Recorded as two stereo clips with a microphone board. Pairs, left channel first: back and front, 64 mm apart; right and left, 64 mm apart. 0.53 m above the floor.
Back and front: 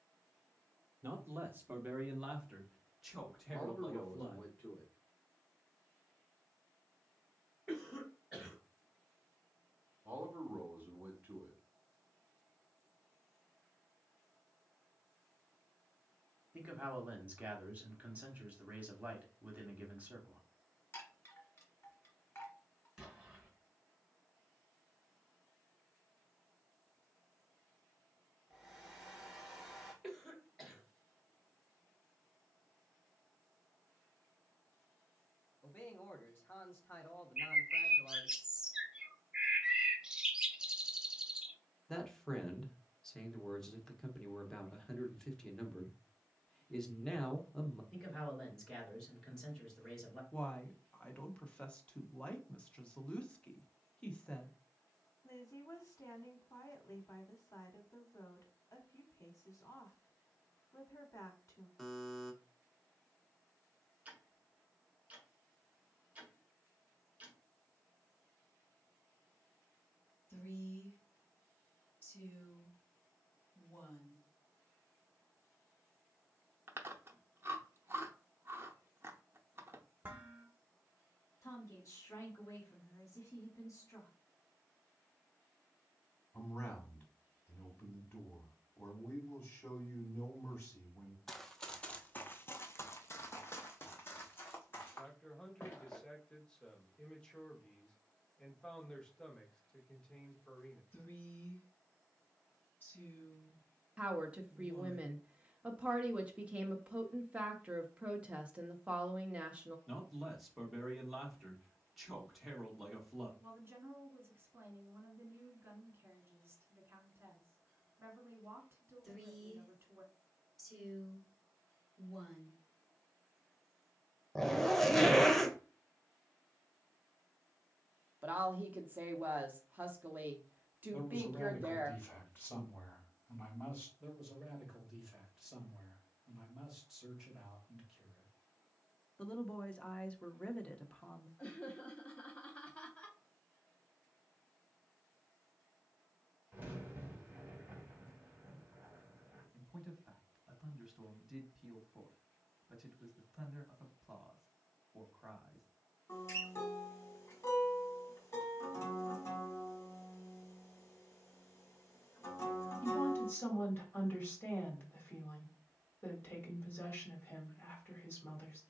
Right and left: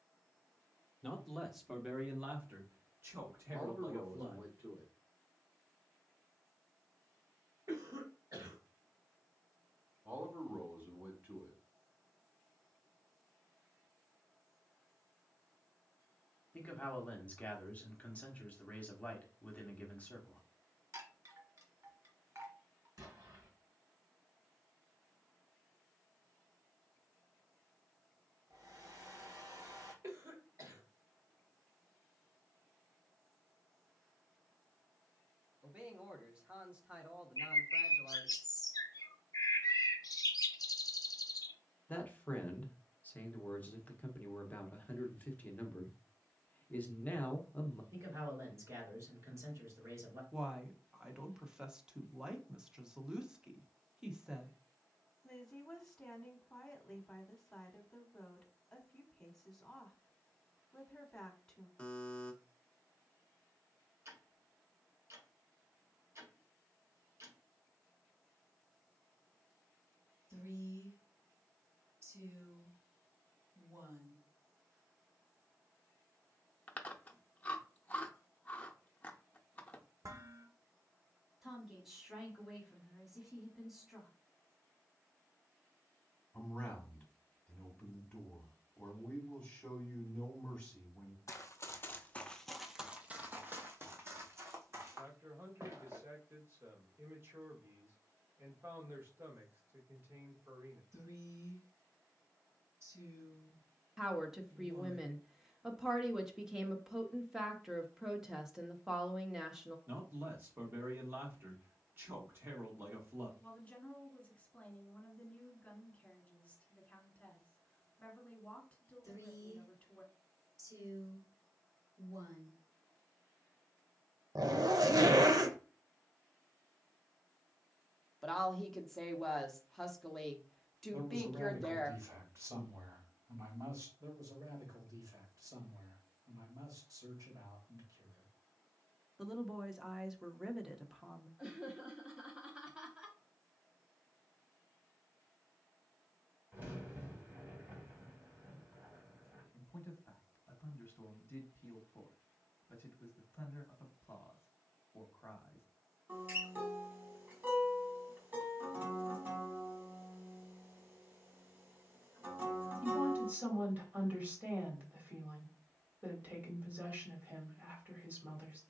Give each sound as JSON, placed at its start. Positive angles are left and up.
{"t": 1.0, "sound": "a man speaking", "azimuth_deg": -10, "distance_m": 1.1}
{"t": 3.5, "sound": "a man speaking", "azimuth_deg": 115, "distance_m": 1.0}
{"t": 7.7, "sound": "a cough", "azimuth_deg": 100, "distance_m": 2.0}
{"t": 10.1, "sound": "a man speaking", "azimuth_deg": 45, "distance_m": 1.6}
{"t": 16.5, "sound": "a man speaking", "azimuth_deg": -40, "distance_m": 1.3}
{"t": 20.9, "sound": "a chime", "azimuth_deg": 130, "distance_m": 1.6}
{"t": 23.0, "sound": "an explosion", "azimuth_deg": 85, "distance_m": 2.5}
{"t": 28.5, "sound": "a hair dryer", "azimuth_deg": 85, "distance_m": 2.0}
{"t": 30.0, "sound": "a cough", "azimuth_deg": 95, "distance_m": 1.7}
{"t": 35.6, "sound": "a man speaking", "azimuth_deg": 145, "distance_m": 1.0}
{"t": 37.4, "sound": "a bird", "azimuth_deg": -75, "distance_m": 0.5}
{"t": 41.9, "sound": "a man speaking", "azimuth_deg": -110, "distance_m": 0.8}
{"t": 47.9, "sound": "a man speaking", "azimuth_deg": 100, "distance_m": 2.5}
{"t": 50.3, "sound": "a woman speaking", "azimuth_deg": 145, "distance_m": 0.8}
{"t": 55.2, "sound": "a woman speaking", "azimuth_deg": -170, "distance_m": 1.4}
{"t": 61.8, "sound": "a buzzer", "azimuth_deg": -100, "distance_m": 0.8}
{"t": 64.0, "sound": "ticking", "azimuth_deg": 65, "distance_m": 1.4}
{"t": 70.3, "sound": "a woman speaking", "azimuth_deg": 120, "distance_m": 2.5}
{"t": 76.7, "sound": "chewing", "azimuth_deg": -30, "distance_m": 0.7}
{"t": 80.0, "sound": "dishes clattering", "azimuth_deg": 60, "distance_m": 1.1}
{"t": 81.4, "sound": "a woman speaking", "azimuth_deg": 170, "distance_m": 1.5}
{"t": 86.3, "sound": "a man speaking", "azimuth_deg": -145, "distance_m": 1.5}
{"t": 91.3, "sound": "running footsteps", "azimuth_deg": -95, "distance_m": 0.8}
{"t": 95.0, "sound": "a man speaking", "azimuth_deg": 110, "distance_m": 1.3}
{"t": 100.9, "sound": "a woman speaking", "azimuth_deg": 125, "distance_m": 2.5}
{"t": 104.0, "sound": "a woman speaking", "azimuth_deg": 25, "distance_m": 0.7}
{"t": 109.9, "sound": "a man speaking", "azimuth_deg": 90, "distance_m": 1.5}
{"t": 113.4, "sound": "a woman speaking", "azimuth_deg": -30, "distance_m": 1.6}
{"t": 119.0, "sound": "a woman speaking", "azimuth_deg": 95, "distance_m": 1.9}
{"t": 124.3, "sound": "a zipper", "azimuth_deg": 95, "distance_m": 0.6}
{"t": 128.2, "sound": "a woman speaking", "azimuth_deg": -10, "distance_m": 0.8}
{"t": 130.9, "sound": "a man speaking", "azimuth_deg": 120, "distance_m": 2.5}
{"t": 134.0, "sound": "a man speaking", "azimuth_deg": 85, "distance_m": 2.0}
{"t": 139.2, "sound": "a woman speaking", "azimuth_deg": 155, "distance_m": 0.6}
{"t": 141.4, "sound": "laughter", "azimuth_deg": 140, "distance_m": 0.6}
{"t": 146.5, "sound": "a crack", "azimuth_deg": 45, "distance_m": 1.5}
{"t": 149.5, "sound": "a man speaking", "azimuth_deg": -80, "distance_m": 1.0}
{"t": 156.1, "sound": "a guitar", "azimuth_deg": 145, "distance_m": 1.8}
{"t": 162.8, "sound": "a woman speaking", "azimuth_deg": 140, "distance_m": 1.9}